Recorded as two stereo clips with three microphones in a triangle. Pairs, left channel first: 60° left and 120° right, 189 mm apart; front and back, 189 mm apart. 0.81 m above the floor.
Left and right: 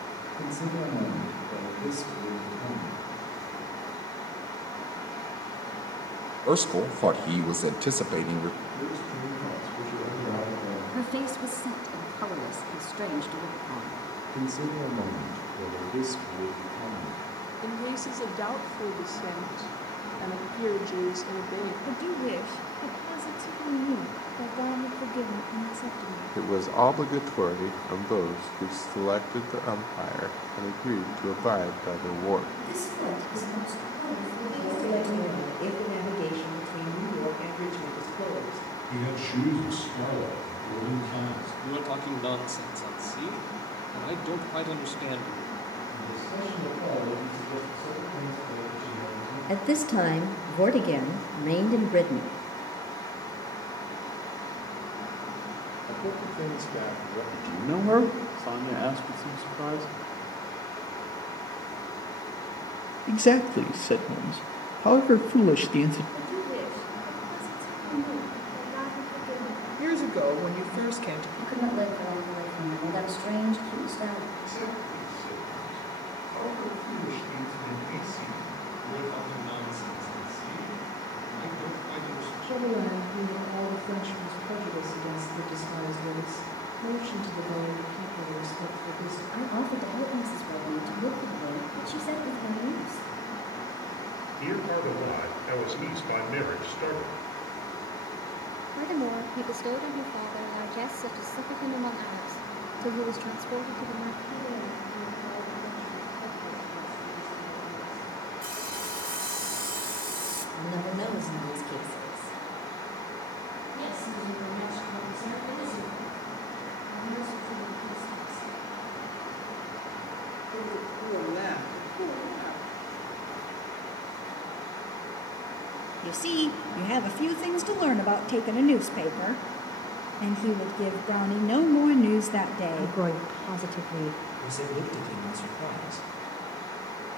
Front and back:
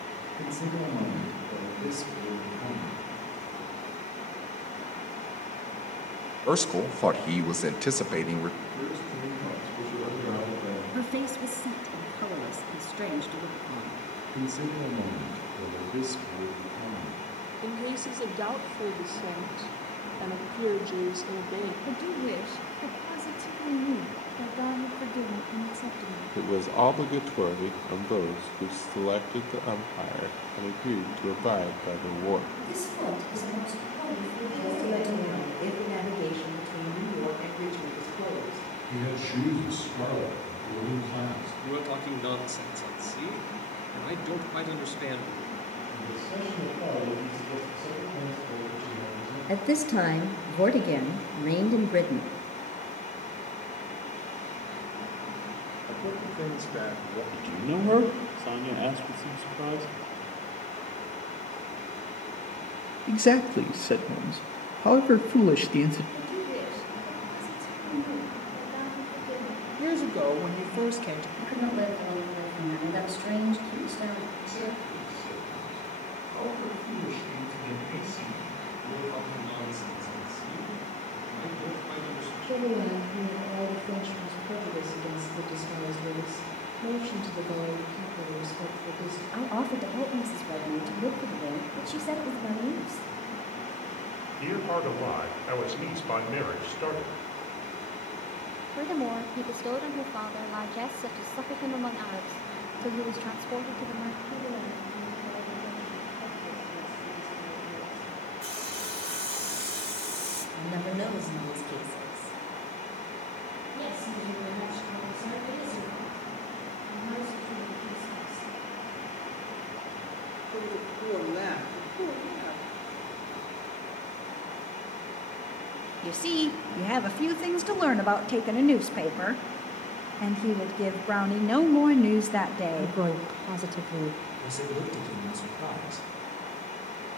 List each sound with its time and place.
0.4 s a man speaking: 10° left, 4 m
6.5 s a man speaking: 85° right, 0.9 m
8.6 s a man speaking: 10° right, 8 m
10.9 s a woman speaking: 175° left, 1.6 m
14.3 s a man speaking: 165° right, 1.7 m
17.6 s a woman speaking: 120° left, 1.0 m
21.9 s a woman speaking: 20° left, 1.0 m
26.4 s a man speaking: straight ahead, 0.6 m
32.6 s a woman speaking: 35° left, 6 m
34.5 s a woman speaking: 15° left, 2.5 m
38.9 s a man speaking: 25° left, 7 m
41.6 s a man speaking: straight ahead, 1.5 m
45.9 s a man speaking: 50° left, 5 m
49.5 s a woman speaking: 25° left, 1.0 m
55.9 s a man speaking: 15° left, 2.5 m
57.3 s a man speaking: straight behind, 1.2 m
63.1 s a man speaking: 25° left, 0.5 m
66.1 s a woman speaking: 40° right, 3 m
69.8 s a woman speaking: 120° right, 1.4 m
71.4 s a woman speaking: 165° right, 1.9 m
74.3 s a man speaking: 30° left, 7.5 m
78.8 s a man speaking: 5° left, 6 m
82.4 s a woman speaking: 115° right, 3 m
89.3 s a woman speaking: 75° left, 1.6 m
94.4 s a man speaking: 50° left, 2.5 m
98.8 s a woman speaking: 100° right, 1.0 m
104.2 s a woman speaking: 20° left, 2 m
108.4 s sawing: 155° right, 1.5 m
110.5 s a woman speaking: 10° right, 3 m
113.7 s a woman speaking: 10° left, 9 m
120.5 s a man speaking: 35° left, 2 m
126.0 s a woman speaking: 80° left, 0.8 m
132.8 s a woman speaking: 135° left, 0.5 m
134.4 s a man speaking: 10° left, 3 m